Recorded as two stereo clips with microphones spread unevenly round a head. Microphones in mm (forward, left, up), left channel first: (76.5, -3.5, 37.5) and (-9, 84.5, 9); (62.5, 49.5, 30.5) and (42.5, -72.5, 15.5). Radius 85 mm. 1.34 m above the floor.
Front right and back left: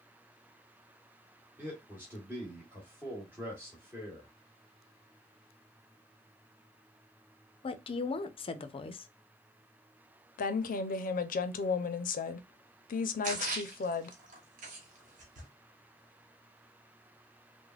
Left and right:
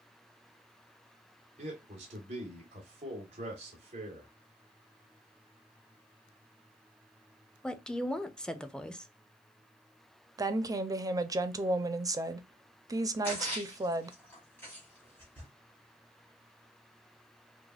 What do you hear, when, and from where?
1.6 s a man speaking: 150° right, 1.1 m
7.6 s a woman speaking: straight ahead, 0.5 m
10.4 s a woman speaking: 40° right, 0.5 m
13.2 s a splash: 160° left, 0.9 m